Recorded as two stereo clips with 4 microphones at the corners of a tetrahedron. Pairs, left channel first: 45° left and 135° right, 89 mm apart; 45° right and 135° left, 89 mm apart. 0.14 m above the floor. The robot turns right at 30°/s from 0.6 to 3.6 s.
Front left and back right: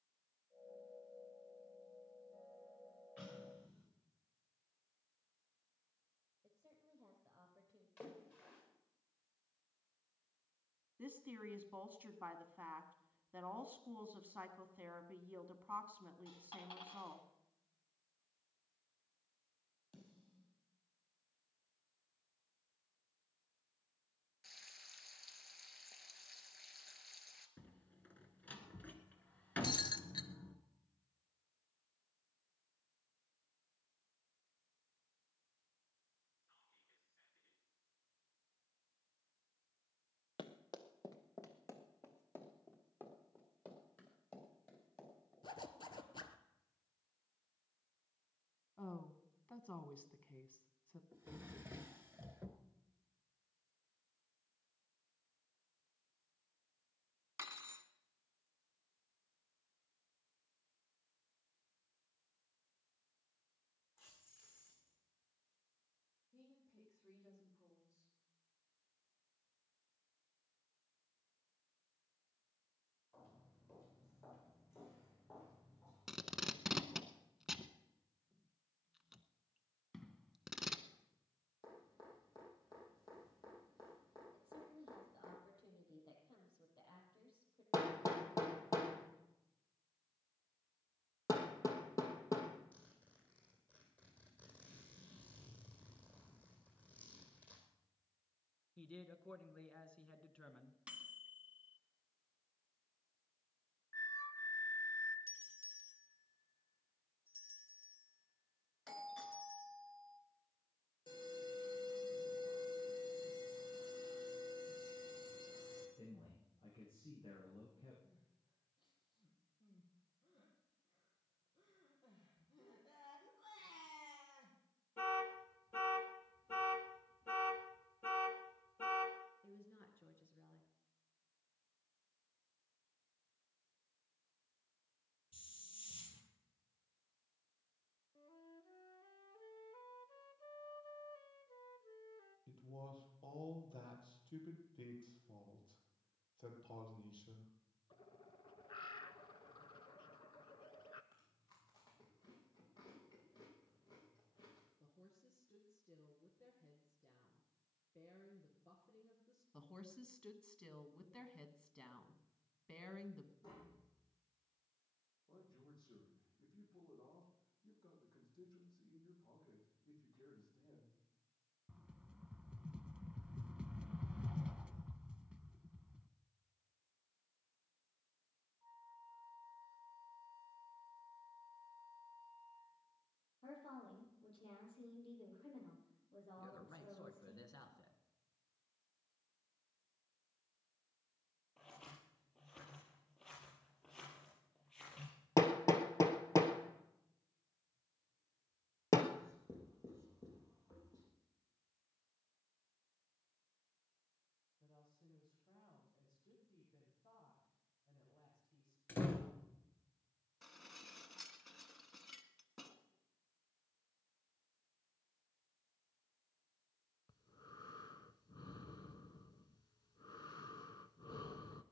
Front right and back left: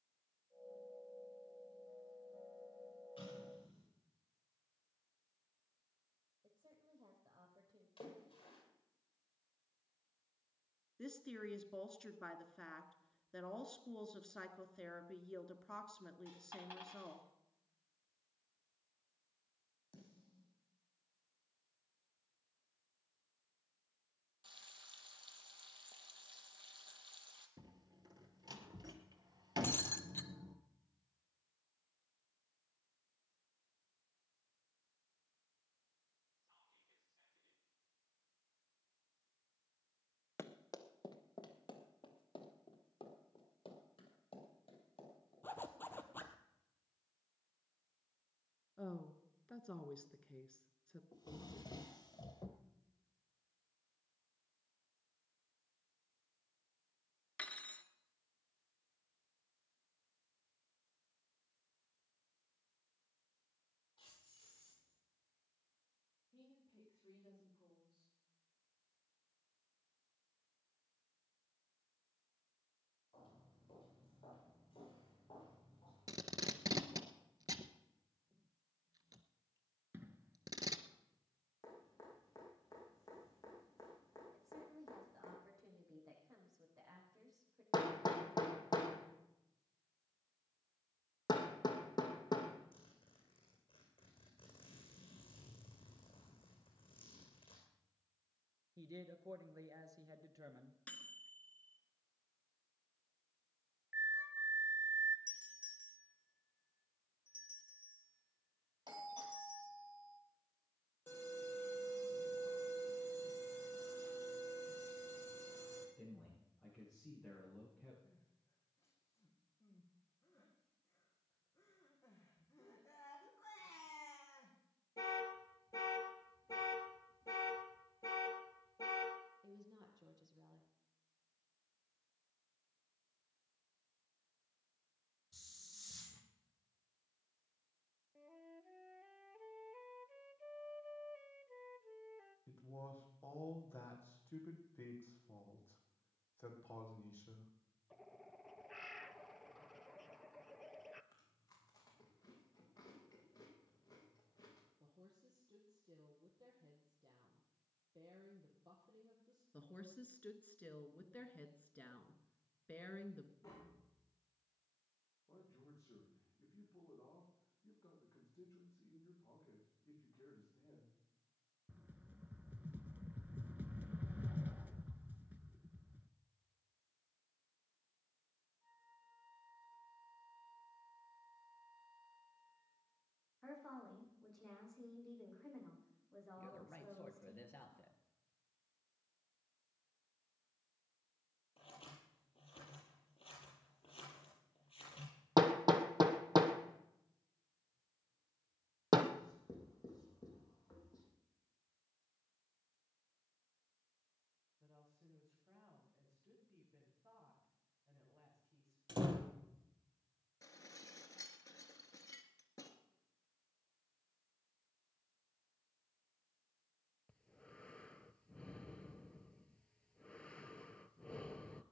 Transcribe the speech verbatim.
It certainly has the opportunity. This theory is bolstered by the fact that all schools of psychotherapy yield approximately the same result. Oh, that's always the case. So King and pick three dozen pawns. It certainly has the opportunity that comes with the actor's protection. He did accordingly as he had determined. Dimly, I could see their locale. It was not George's relic. It was all that stupid pig's fault, said Polynesia. The horses stood still with their heads down, bearing the buffeting of the... The horses stood still with their heads down, bearing the... By George, sir, if you pull it off, you've got the constituency in your pocket, if you care to stand. Her falling, which now seemed even criminal, was all You're the right sort for this outfit. Said Alcinous frowned and stood deep in thought, and at last he spoke.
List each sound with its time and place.
3.2 s an explosion: 35° right, 10 m; by 3.9 s 20° right, 10 m
6.4 s a woman speaking: 160° left, 3.5 m
8.0 s a splash: 25° right, 7.5 m
11.0 s a woman speaking: 120° right, 1.2 m
16.2 s a dropped coin: 70° left, 9.5 m
19.9 s a snare drum: 30° right, 6 m
24.4 s frying: 135° left, 1.4 m
27.6 s a door slam: 110° left, 1.5 m
29.6 s breaking glass: 15° left, 0.7 m
36.4 s whispering: 100° left, 3 m
40.4 s running footsteps: 15° left, 1.3 m; by 45.3 s 30° right, 6.5 m
45.4 s a zipper: 20° left, 1.0 m
48.8 s a woman speaking: 10° left, 1.0 m
51.1 s a drawer: 70° right, 1.4 m
57.4 s cutlery clinking: 110° right, 1.0 m
64.0 s keys jangling: 15° right, 9 m
66.3 s a woman speaking: 10° right, 7.5 m
73.1 s footsteps: 20° right, 10 m; by 77.1 s 15° right, 13 m
76.1 s tape being pulled: 140° left, 0.8 m
79.9 s an explosion: 125° left, 1.0 m
81.6 s dripping: 5° left, 6.5 m
84.3 s a woman speaking: 85° left, 6.5 m
87.7 s hammering: 10° right, 2.5 m
92.7 s a zipper: 30° right, 4 m
98.8 s a man speaking: 120° left, 1.3 m
100.9 s a microwave: 85° right, 0.8 m
103.9 s a flute: 85° left, 0.8 m
105.3 s a doorbell: 100° left, 6 m
108.9 s a doorbell: 130° left, 3.5 m
111.1 s an alarm: 20° left, 3 m
116.0 s a man speaking: 35° left, 9.5 m
118.0 s crying: 15° left, 3.5 m
125.0 s an alarm: 20° right, 2.5 m
129.4 s a woman speaking: 105° left, 3 m
135.3 s a hiss: 45° left, 2 m
138.2 s a flute: 55° left, 0.7 m
142.5 s a man speaking: 25° left, 4 m
147.9 s a bird: 45° left, 0.6 m
151.1 s chewing: 5° left, 5 m
154.8 s a woman speaking: 100° left, 3 m
159.5 s a woman speaking: 15° right, 1.3 m
163.4 s tapping: 10° left, 7.5 m
165.3 s a man speaking: 10° left, 7.5 m
171.7 s a rattle: 165° left, 0.7 m
178.6 s a flute: 165° right, 1.8 m
183.4 s a woman speaking: 40° left, 5.5 m
186.4 s a man speaking: 15° left, 1.8 m
191.6 s scissors: 35° right, 7 m
195.4 s hammering: 100° left, 1.1 m
199.1 s writing: straight ahead, 5 m
204.6 s a woman speaking: 80° left, 9 m
208.9 s a door slam: 110° left, 1.6 m
210.4 s dishes clattering: 45° right, 1.2 m
217.1 s breathing: 30° left, 0.7 m